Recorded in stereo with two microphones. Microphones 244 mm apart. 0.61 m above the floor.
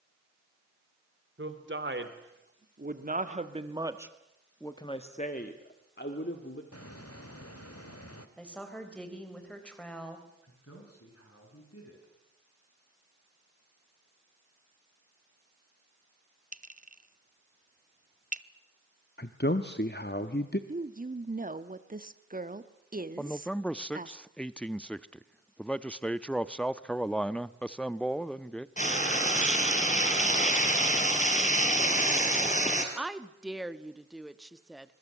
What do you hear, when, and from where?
1.4 s a man speaking: 50° right (ahead or behind), 3 m; by 6.6 s 55° left (ahead or behind), 2 m
6.7 s a hiss: 75° left (ahead or behind), 1.6 m
8.4 s a woman speaking: 5° left (ahead or behind), 3.5 m
10.4 s a man speaking: 75° left (ahead or behind), 6.5 m
16.5 s a clink: 35° right (ahead or behind), 0.6 m
19.2 s a man speaking: 45° left (ahead or behind), 0.9 m
20.7 s a woman speaking: 35° right (ahead or behind), 1.1 m
23.2 s a man speaking: 5° left (ahead or behind), 0.6 m
28.8 s frying: 30° left (ahead or behind), 3 m
33.0 s a woman speaking: centre (ahead or behind), 0.9 m